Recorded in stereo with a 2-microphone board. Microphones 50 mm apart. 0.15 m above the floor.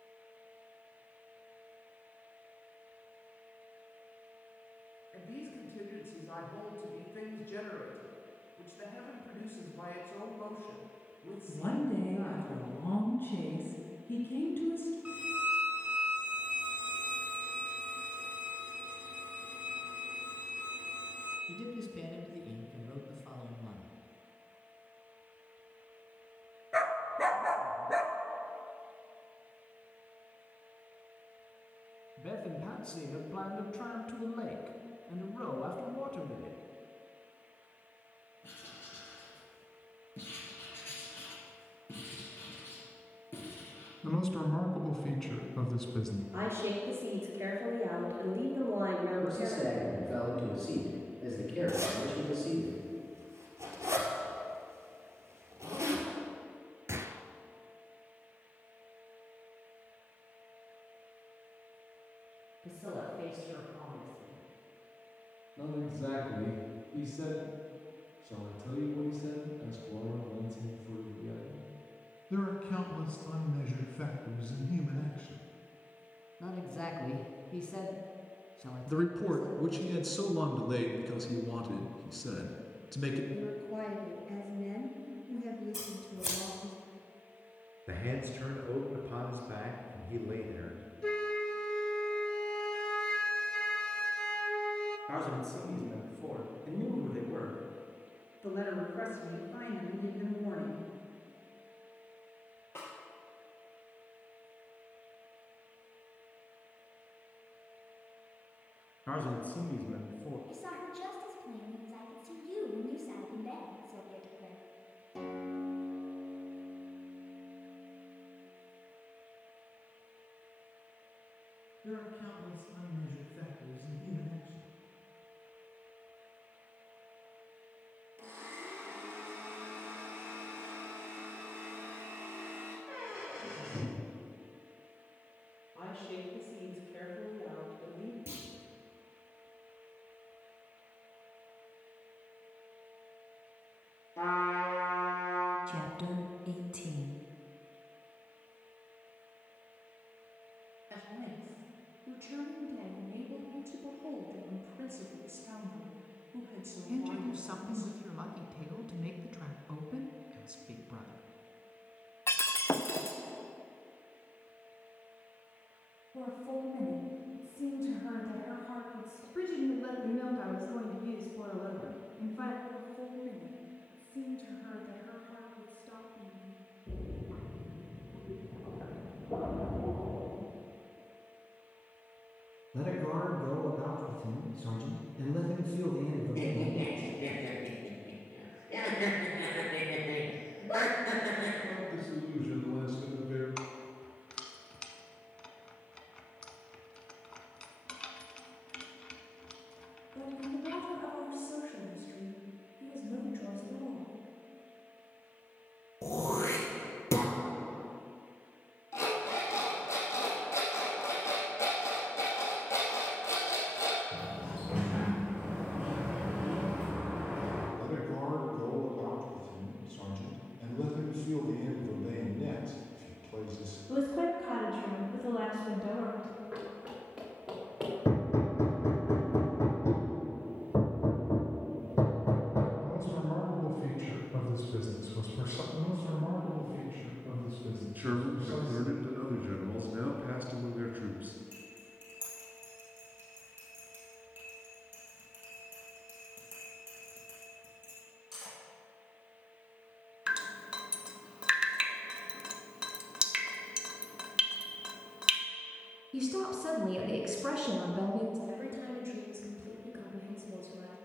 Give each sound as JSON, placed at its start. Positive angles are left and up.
{"t": 5.1, "sound": "a woman speaking", "side_deg": 45, "distance_m": 2.0}
{"t": 11.5, "sound": "a woman speaking", "side_deg": 50, "distance_m": 2.0}
{"t": 15.1, "sound": "a violin", "side_deg": -25, "distance_m": 1.0}
{"t": 21.5, "sound": "a man speaking", "side_deg": 10, "distance_m": 1.3}
{"t": 26.7, "sound": "a dog barking", "side_deg": -10, "distance_m": 0.9}
{"t": 32.2, "sound": "a man speaking", "side_deg": 20, "distance_m": 1.1}
{"t": 38.4, "sound": "writing", "side_deg": 45, "distance_m": 3.5}
{"t": 44.0, "sound": "a man speaking", "side_deg": 10, "distance_m": 1.4}
{"t": 46.3, "sound": "a woman speaking", "side_deg": -55, "distance_m": 2.5}
{"t": 49.2, "sound": "a man speaking", "side_deg": 0, "distance_m": 3.0}
{"t": 51.7, "sound": "a zipper", "side_deg": -70, "distance_m": 2.0}
{"t": 56.9, "sound": "a gunshot", "side_deg": -65, "distance_m": 0.6}
{"t": 62.6, "sound": "a woman speaking", "side_deg": -5, "distance_m": 2.5}
{"t": 65.6, "sound": "a man speaking", "side_deg": 35, "distance_m": 4.5}
{"t": 72.3, "sound": "a man speaking", "side_deg": 20, "distance_m": 1.2}
{"t": 76.4, "sound": "a man speaking", "side_deg": 20, "distance_m": 1.2}
{"t": 78.9, "sound": "a man speaking", "side_deg": 0, "distance_m": 1.3}
{"t": 83.3, "sound": "a woman speaking", "side_deg": 5, "distance_m": 2.5}
{"t": 85.7, "sound": "scissors", "side_deg": -5, "distance_m": 4.0}
{"t": 87.9, "sound": "a man speaking", "side_deg": -50, "distance_m": 1.8}
{"t": 91.0, "sound": "a flute", "side_deg": 15, "distance_m": 0.6}
{"t": 95.1, "sound": "a man speaking", "side_deg": 10, "distance_m": 3.0}
{"t": 98.4, "sound": "a woman speaking", "side_deg": 55, "distance_m": 2.5}
{"t": 102.8, "sound": "a snare drum", "side_deg": 50, "distance_m": 3.0}
{"t": 109.1, "sound": "a man speaking", "side_deg": 30, "distance_m": 1.4}
{"t": 110.5, "sound": "a woman speaking", "side_deg": 5, "distance_m": 2.5}
{"t": 115.2, "sound": "a guitar", "side_deg": 0, "distance_m": 2.0}
{"t": 121.8, "sound": "a man speaking", "side_deg": 40, "distance_m": 2.0}
{"t": 128.2, "sound": "a blender", "side_deg": -50, "distance_m": 2.5}
{"t": 132.9, "sound": "a squeak", "side_deg": -25, "distance_m": 3.5}
{"t": 135.8, "sound": "a woman speaking", "side_deg": 30, "distance_m": 3.5}
{"t": 138.3, "sound": "a clunk", "side_deg": -50, "distance_m": 3.0}
{"t": 144.2, "sound": "a trumpet", "side_deg": 65, "distance_m": 2.0}
{"t": 145.7, "sound": "a woman speaking", "side_deg": -20, "distance_m": 1.1}
{"t": 150.9, "sound": "a woman speaking", "side_deg": -50, "distance_m": 3.0}
{"t": 156.9, "sound": "a woman speaking", "side_deg": -20, "distance_m": 1.1}
{"t": 162.3, "sound": "breaking glass", "side_deg": 65, "distance_m": 0.8}
{"t": 166.1, "sound": "a woman speaking", "side_deg": 65, "distance_m": 3.0}
{"t": 169.3, "sound": "a woman speaking", "side_deg": 25, "distance_m": 1.2}
{"t": 172.6, "sound": "a woman speaking", "side_deg": 30, "distance_m": 2.0}
{"t": 176.9, "sound": "a splash", "side_deg": 25, "distance_m": 3.0}
{"t": 182.7, "sound": "a man speaking", "side_deg": 20, "distance_m": 1.7}
{"t": 186.3, "sound": "laughter", "side_deg": 55, "distance_m": 4.5}
{"t": 191.6, "sound": "a man speaking", "side_deg": 10, "distance_m": 3.0}
{"t": 193.6, "sound": "keys jangling", "side_deg": 20, "distance_m": 0.9}
{"t": 200.2, "sound": "a woman speaking", "side_deg": 50, "distance_m": 2.5}
{"t": 206.0, "sound": "throat clearing", "side_deg": 70, "distance_m": 2.0}
{"t": 208.9, "sound": "an alarm clock", "side_deg": 65, "distance_m": 3.0}
{"t": 214.1, "sound": "a sliding door", "side_deg": -25, "distance_m": 3.0}
{"t": 217.8, "sound": "a man speaking", "side_deg": 20, "distance_m": 4.5}
{"t": 223.9, "sound": "a woman speaking", "side_deg": 5, "distance_m": 2.5}
{"t": 226.2, "sound": "running footsteps", "side_deg": -25, "distance_m": 4.0}
{"t": 228.1, "sound": "hammering", "side_deg": 60, "distance_m": 1.4}
{"t": 232.8, "sound": "a man speaking", "side_deg": 65, "distance_m": 4.0}
{"t": 235.7, "sound": "a man speaking", "side_deg": -40, "distance_m": 3.0}
{"t": 237.9, "sound": "a man speaking", "side_deg": -35, "distance_m": 1.7}
{"t": 241.5, "sound": "cutlery clinking", "side_deg": -40, "distance_m": 3.0}
{"t": 248.3, "sound": "cutlery clinking", "side_deg": -5, "distance_m": 2.5}
{"t": 250.3, "sound": "dripping", "side_deg": -15, "distance_m": 0.6}
{"t": 256.1, "sound": "a woman speaking", "side_deg": -10, "distance_m": 1.3}
{"t": 258.5, "sound": "a woman speaking", "side_deg": -55, "distance_m": 2.5}